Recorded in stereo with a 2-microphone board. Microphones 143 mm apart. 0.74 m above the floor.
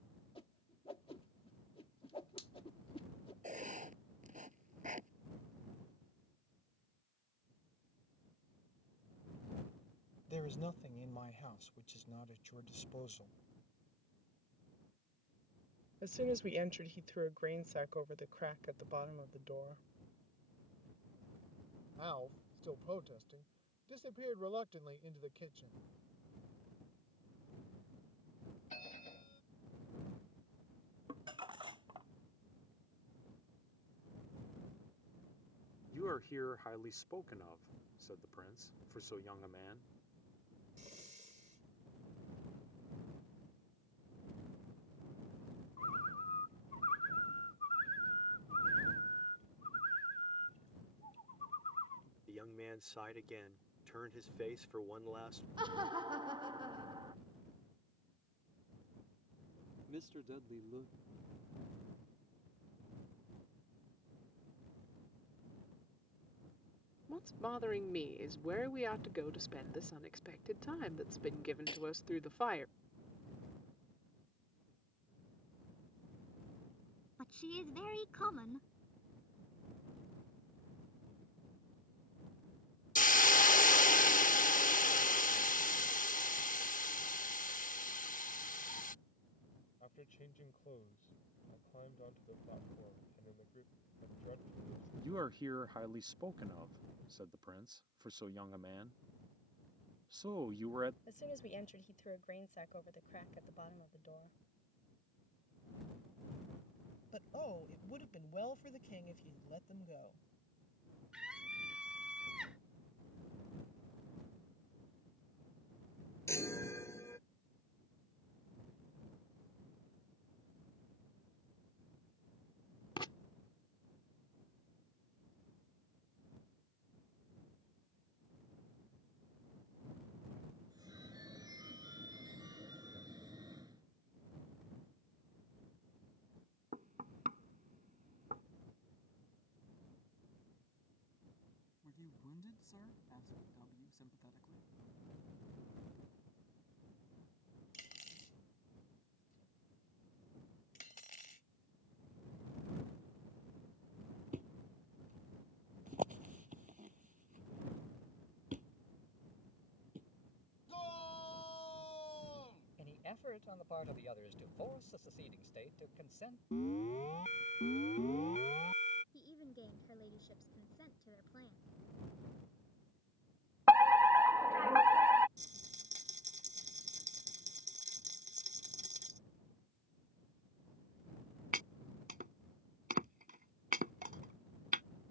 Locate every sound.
0.3 s a whoosh: 40° left (ahead or behind)
3.4 s writing: 65° right (ahead or behind)
10.3 s a man speaking: 55° left (ahead or behind)
16.0 s a woman speaking: 75° right (ahead or behind)
22.0 s a man speaking: 45° right (ahead or behind)
28.7 s a bell: 60° left (ahead or behind)
31.1 s crumpling: 35° right (ahead or behind)
35.9 s a man speaking: 25° left (ahead or behind)
40.8 s breathing: 60° right (ahead or behind)
45.8 s a bird: 55° left (ahead or behind)
52.3 s a man speaking: 5° right (ahead or behind)
55.6 s laughter: 35° right (ahead or behind)
59.9 s a man speaking: 55° right (ahead or behind)
67.1 s a woman speaking: 10° left (ahead or behind)
71.7 s a gunshot: 35° left (ahead or behind)
77.2 s a woman speaking: 10° left (ahead or behind)
83.0 s a hiss: 70° left (ahead or behind)
89.8 s a man speaking: 70° left (ahead or behind)
95.0 s a man speaking: 30° right (ahead or behind)
101.1 s a woman speaking: 65° left (ahead or behind)
107.1 s a woman speaking: 75° left (ahead or behind)
111.1 s a scream: 5° right (ahead or behind)
116.3 s a chime: 20° left (ahead or behind)
123.0 s writing: 35° left (ahead or behind)
130.7 s a phone ringing: 30° right (ahead or behind)
136.7 s knocking: 65° right (ahead or behind)
141.8 s a man speaking: 25° left (ahead or behind)
147.7 s cutlery clinking: 85° left
154.3 s a thud: 65° right (ahead or behind)
160.7 s a shout: 45° left (ahead or behind)
162.8 s a man speaking: 60° left (ahead or behind)
166.5 s an alarm: 60° left (ahead or behind)
169.1 s a woman speaking: 25° left (ahead or behind)
173.7 s a fire alarm: 20° right (ahead or behind)
175.4 s a rattle: 55° right (ahead or behind)
181.5 s chopping: 80° right